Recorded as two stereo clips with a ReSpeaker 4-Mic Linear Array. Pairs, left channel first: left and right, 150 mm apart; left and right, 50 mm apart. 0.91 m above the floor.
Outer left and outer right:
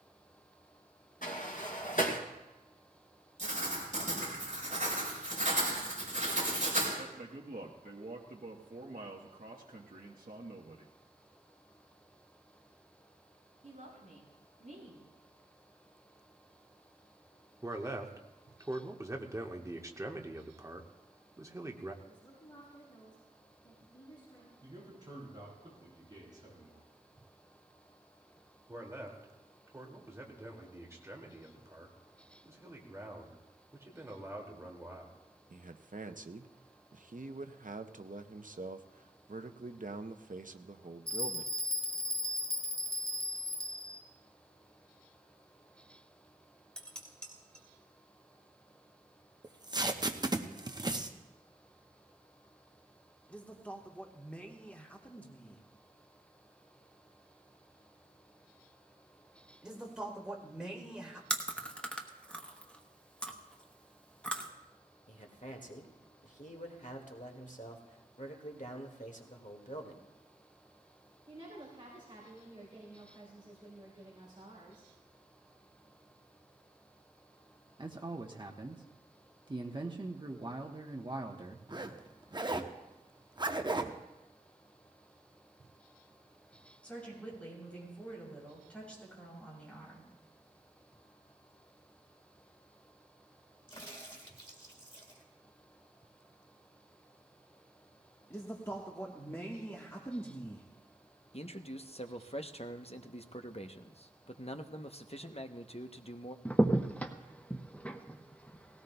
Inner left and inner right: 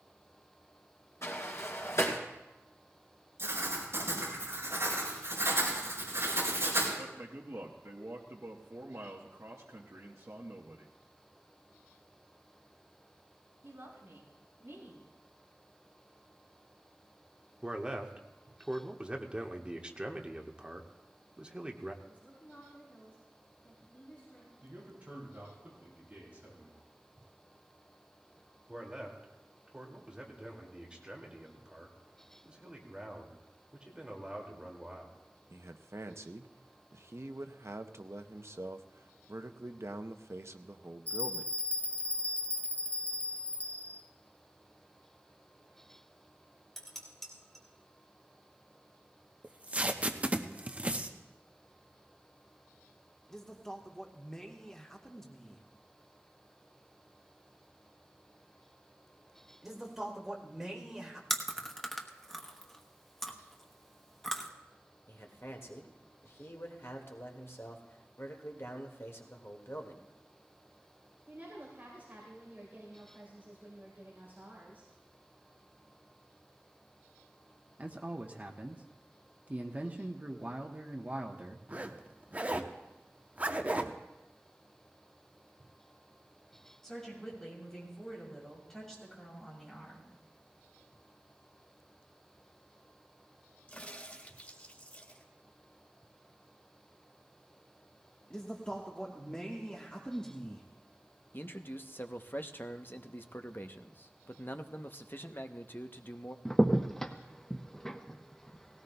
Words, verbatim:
That's my good luck. They walked about four miles across country and saw nobody. He loved me. Me. Where I left, toward what was evidently the extremity of the park, was hilly ground. You ever turned about quickly to gaze heavenward? Where I left, toward what was evidently the extremity of the park, was hilly ground, which had been allowed to run wild. He had fancied that he would have to let himself vertically down the face of the whole building. It is the thought of what may happen to me. It is the thought of what may happen. He had fancied that he would have to let himself vertically down the face of the whole building. You never looked half as happy when you were getting no presents as when you were giving us ours. As always happens, the invention grew wilder and wilder. Sergeant Whitley, moving forward a little, touched the colonel on the arm. It is the thought of what may happen to me. He introduced several fresh terms into these perturbations, but none of them of sufficient magnitude to do more.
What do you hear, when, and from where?
1.2 s a sliding door: 60° left (ahead or behind), 2 m
3.4 s writing: 55° right (ahead or behind), 5 m
7.0 s a man speaking: 70° right (ahead or behind), 1.0 m
13.6 s a woman speaking: 45° right (ahead or behind), 7.5 m
17.6 s a man speaking: 20° right (ahead or behind), 0.9 m
22.0 s a woman speaking: 30° left (ahead or behind), 7.5 m
24.6 s a man speaking: 30° right (ahead or behind), 9 m
28.7 s a man speaking: 20° right (ahead or behind), 2.0 m
35.5 s a man speaking: 60° right (ahead or behind), 0.6 m
41.1 s a bell: 35° left (ahead or behind), 1.1 m
46.8 s dishes clattering: 5° left (ahead or behind), 2.5 m
49.4 s tape being pulled: 30° right (ahead or behind), 0.7 m
53.3 s a man speaking: 10° left (ahead or behind), 1.0 m
59.6 s a man speaking: 5° right (ahead or behind), 3.5 m
61.3 s chewing: 5° left (ahead or behind), 0.9 m
65.1 s a man speaking: 55° left (ahead or behind), 1.6 m
71.3 s a woman speaking: 30° right (ahead or behind), 3.5 m
77.8 s a man speaking: 30° right (ahead or behind), 0.8 m
81.7 s a zipper: 30° right (ahead or behind), 0.7 m
86.8 s a woman speaking: 10° left (ahead or behind), 6.5 m
93.7 s a crack: 35° left (ahead or behind), 2.0 m
98.3 s a man speaking: 15° left (ahead or behind), 1.1 m
101.3 s a man speaking: 45° left (ahead or behind), 0.7 m
106.5 s a crack: 10° left (ahead or behind), 0.7 m